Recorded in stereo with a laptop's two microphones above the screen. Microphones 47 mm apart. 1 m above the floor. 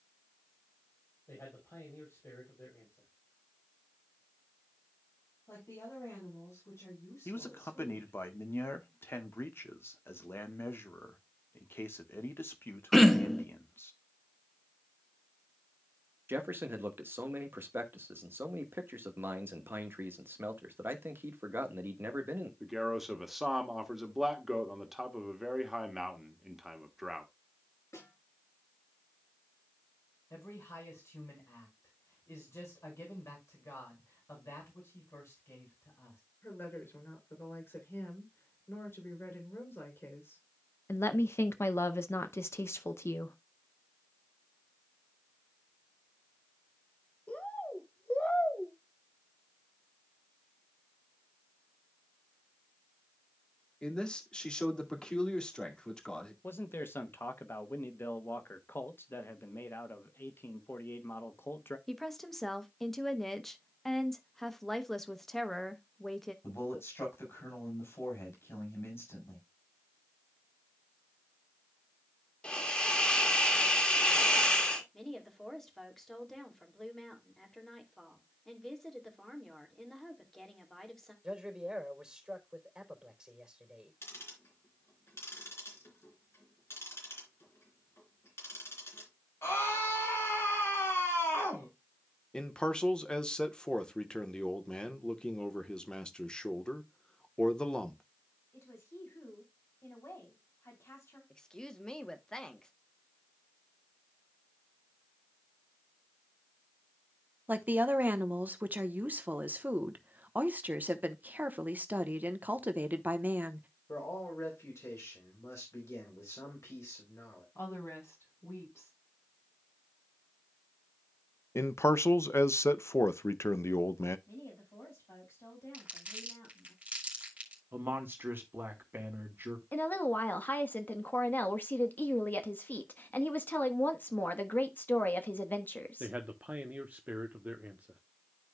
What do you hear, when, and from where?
1.3 s a man speaking: 85° left, 4.5 m
5.5 s a woman speaking: 85° left, 6 m
7.2 s a man speaking: 55° left (ahead or behind), 1.1 m
12.9 s throat clearing: 5° left (ahead or behind), 1.2 m
16.3 s a man speaking: 50° right (ahead or behind), 1.1 m
22.6 s a man speaking: 5° right (ahead or behind), 1.0 m
27.9 s a snare drum: 85° left, 7 m
30.3 s a man speaking: 75° left (ahead or behind), 5.5 m
36.4 s a woman speaking: 55° left (ahead or behind), 3.5 m
40.9 s a woman speaking: 65° left (ahead or behind), 0.5 m
47.3 s a bird: 35° left (ahead or behind), 1.6 m
53.8 s a man speaking: 20° left (ahead or behind), 2 m
56.4 s a man speaking: 50° left (ahead or behind), 0.9 m
61.9 s a woman speaking: 5° left (ahead or behind), 0.8 m
66.4 s a man speaking: 65° left (ahead or behind), 4 m
72.4 s a hiss: 25° left (ahead or behind), 1.2 m
74.9 s a woman speaking: 10° left (ahead or behind), 2.5 m
81.2 s a man speaking: 15° right (ahead or behind), 3 m
84.0 s ticking: 65° left (ahead or behind), 3.5 m
89.4 s a scream: 75° left (ahead or behind), 4 m
92.3 s a man speaking: 20° left (ahead or behind), 0.9 m
98.5 s a woman speaking: 75° left (ahead or behind), 3 m
101.3 s a woman speaking: 15° left (ahead or behind), 0.8 m
107.5 s a woman speaking: 35° right (ahead or behind), 0.9 m
113.9 s a man speaking: 80° left, 3.5 m
117.5 s a woman speaking: 75° left (ahead or behind), 4.5 m
121.5 s a man speaking: 70° left (ahead or behind), 0.5 m
124.3 s a woman speaking: 85° left, 6 m
125.7 s crumpling: 25° right (ahead or behind), 2.5 m
127.7 s a man speaking: 50° right (ahead or behind), 1.6 m
129.7 s a woman speaking: 40° left (ahead or behind), 1.2 m
136.0 s a man speaking: 30° right (ahead or behind), 0.8 m